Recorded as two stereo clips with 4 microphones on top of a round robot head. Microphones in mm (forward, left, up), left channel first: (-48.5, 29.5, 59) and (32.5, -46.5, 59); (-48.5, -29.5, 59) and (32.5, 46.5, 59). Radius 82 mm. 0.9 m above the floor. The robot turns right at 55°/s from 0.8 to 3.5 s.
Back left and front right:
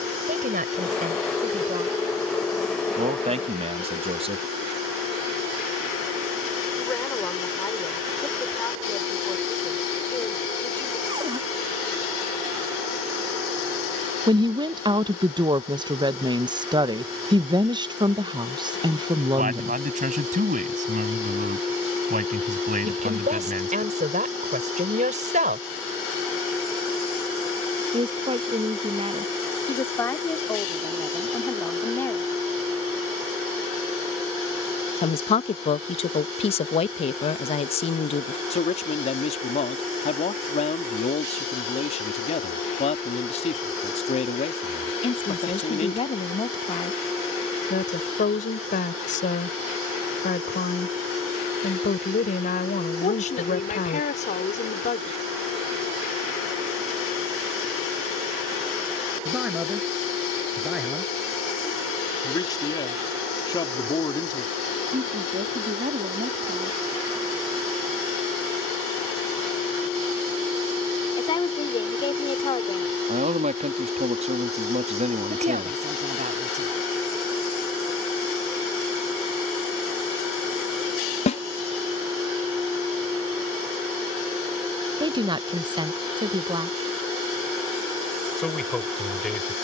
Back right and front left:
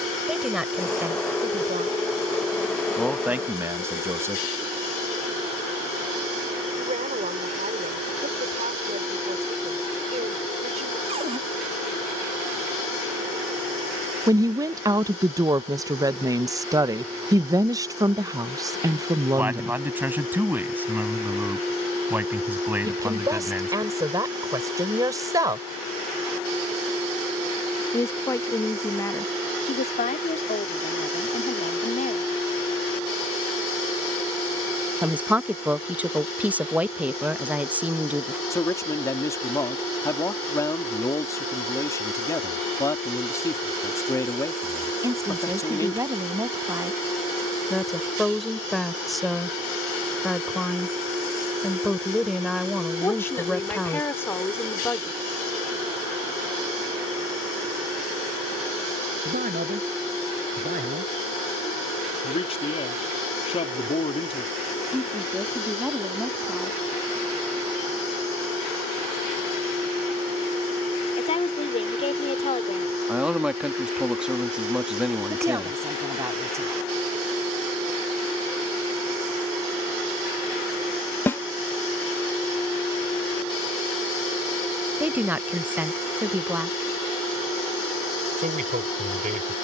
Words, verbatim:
They do not take them to be drunk. Oh, thank you, ma'am, said Joseph. He ran along the highway, took the crossroad before taking, and did you notice? When he went out of the door of Mister Redmayne's study, he vanished from the house and from London. Why divide the treasure two ways? murmured Leroux, wiping his blade you upon the dead man's face. You can best answer that question yourself. It was quite an easy matter. He was five years older than Levin and had long been married. From his pocketbook, he took a piece of white paper, as I had seen him do before. Sir Richmond and Miss Grammont had walked round the old circumvallation together, but the little secret had strayed away from them. Instances can be readily multiplied. That's a frozen fact, sir, cried Klein. And both Liddy and I want to lynch the reptile. My parasol is in the buggy. Goodbye, Mother. Goodbye, Hon. He reached the edge, shoved the board into it. Instances could be readily multiplied. As I was leaving, he gave me a telegram. I honor my country's public servants as much as anyone can. Tell me something about yourself. They do not consent to be black. So we hoped in the days of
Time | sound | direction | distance
0.3 | a woman speaking | 40° right | ?
3.0 | a man speaking | 50° right | ?
6.8 | a woman speaking | 65° left | ?
11.1 | a cupboard door | 5° left | ?
14.3 | a woman speaking | 5° right | ?
19.4 | a man speaking | 30° right | ?
22.8 | a woman speaking | 20° right | ?
27.9 | a woman speaking | 75° right | ?
29.7 | a woman speaking | 155° right | ?
35.0 | a woman speaking | 120° left | ?
38.5 | a man speaking | 160° left | ?
45.0 | a woman speaking | 100° left | ?
47.7 | a woman speaking | 135° left | ?
53.0 | a woman speaking | 155° left | ?
59.2 | a man speaking | 40° left | ?
62.2 | a man speaking | 170° right | ?
64.9 | a woman speaking | 40° right | ?
71.2 | a woman speaking | 175° right | ?
73.1 | a man speaking | 40° right | ?
75.3 | a woman speaking | 20° right | ?
81.3 | a snare drum | 155° left | ?
85.0 | a woman speaking | 25° right | ?
88.4 | a man speaking | 50° left | ?